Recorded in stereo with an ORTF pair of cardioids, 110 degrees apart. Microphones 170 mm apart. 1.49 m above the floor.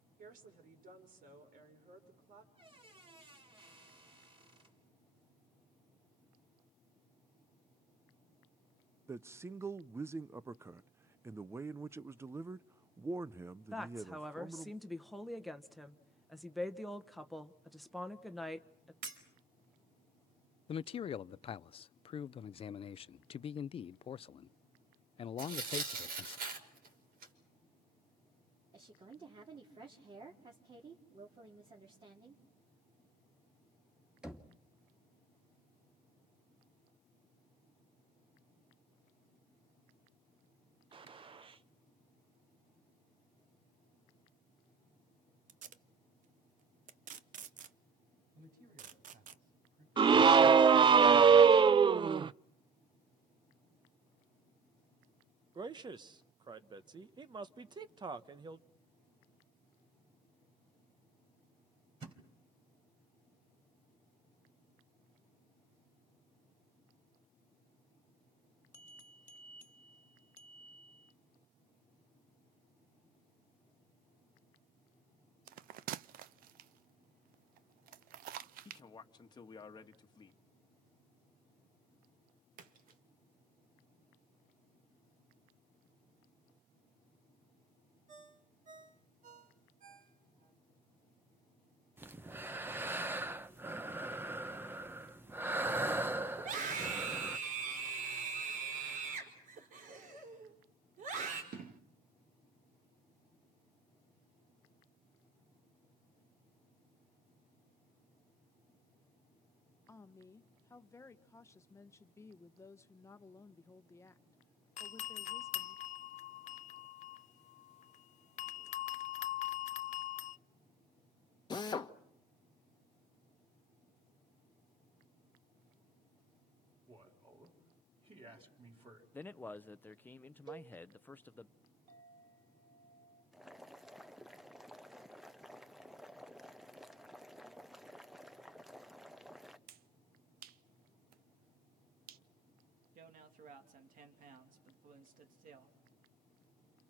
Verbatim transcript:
Scarcely had he done so ere he heard the clap. That single whizzing uppercut, and the way in which it was delivered, warned him that Facts, he had a however, formidable... seemed to be wholly against him, as he bade the old couple a despondent good night. The material of the palace proved on examination to be indeed porcelain, and along the face of it... Is she going to have any fresh hair? Asked Katie, willfully misunderstanding. The material of the palace Gracious, cried Betsy. It must be Tick-Tock, and he'll... He can watch until we are ready to flee. Ah me, how very cautious men should be with those who not alone behold the act, but with their wisdom. What, Ola? He asked me for... Then it was that there came into my head the first of the... Joe now threw out some ten pounds, but the balloon stood still.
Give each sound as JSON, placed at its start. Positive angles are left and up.
{"t": 0.2, "sound": "a woman speaking", "azimuth_deg": -60, "distance_m": 5.0}
{"t": 2.5, "sound": "a squeak", "azimuth_deg": -35, "distance_m": 4.5}
{"t": 9.1, "sound": "a man speaking", "azimuth_deg": -15, "distance_m": 0.6}
{"t": 13.7, "sound": "a woman speaking", "azimuth_deg": 0, "distance_m": 1.3}
{"t": 19.0, "sound": "breaking glass", "azimuth_deg": -70, "distance_m": 5.0}
{"t": 20.7, "sound": "a man speaking", "azimuth_deg": 35, "distance_m": 0.5}
{"t": 25.4, "sound": "tearing paper", "azimuth_deg": -65, "distance_m": 5.5}
{"t": 28.7, "sound": "a woman speaking", "azimuth_deg": -30, "distance_m": 3.0}
{"t": 34.2, "sound": "knocking", "azimuth_deg": -5, "distance_m": 2.5}
{"t": 40.9, "sound": "a gunshot", "azimuth_deg": -35, "distance_m": 0.9}
{"t": 45.5, "sound": "tape being pulled", "azimuth_deg": -55, "distance_m": 0.9}
{"t": 48.4, "sound": "a man speaking", "azimuth_deg": -65, "distance_m": 5.5}
{"t": 50.0, "sound": "a scream", "azimuth_deg": -30, "distance_m": 0.6}
{"t": 55.5, "sound": "a man speaking", "azimuth_deg": -30, "distance_m": 1.1}
{"t": 62.0, "sound": "a thud", "azimuth_deg": -35, "distance_m": 3.5}
{"t": 68.7, "sound": "a bell", "azimuth_deg": 10, "distance_m": 2.5}
{"t": 75.5, "sound": "a bell", "azimuth_deg": -65, "distance_m": 0.7}
{"t": 78.7, "sound": "a man speaking", "azimuth_deg": 25, "distance_m": 1.5}
{"t": 82.6, "sound": "a splash", "azimuth_deg": -55, "distance_m": 2.0}
{"t": 88.1, "sound": "a ringtone", "azimuth_deg": -50, "distance_m": 2.5}
{"t": 92.0, "sound": "breathing", "azimuth_deg": -15, "distance_m": 1.0}
{"t": 96.4, "sound": "a scream", "azimuth_deg": -55, "distance_m": 5.0}
{"t": 101.5, "sound": "an explosion", "azimuth_deg": -60, "distance_m": 2.5}
{"t": 109.9, "sound": "a woman speaking", "azimuth_deg": 15, "distance_m": 1.3}
{"t": 114.8, "sound": "a doorbell", "azimuth_deg": 45, "distance_m": 0.7}
{"t": 121.5, "sound": "a drill", "azimuth_deg": 25, "distance_m": 1.4}
{"t": 126.9, "sound": "a man speaking", "azimuth_deg": -35, "distance_m": 4.5}
{"t": 129.1, "sound": "a man speaking", "azimuth_deg": 10, "distance_m": 0.9}
{"t": 130.5, "sound": "a cowbell", "azimuth_deg": -25, "distance_m": 0.5}
{"t": 131.9, "sound": "a clink", "azimuth_deg": -60, "distance_m": 5.0}
{"t": 133.3, "sound": "boiling", "azimuth_deg": 0, "distance_m": 0.8}
{"t": 139.7, "sound": "a finger snap", "azimuth_deg": -70, "distance_m": 0.9}
{"t": 142.9, "sound": "a man speaking", "azimuth_deg": -55, "distance_m": 3.0}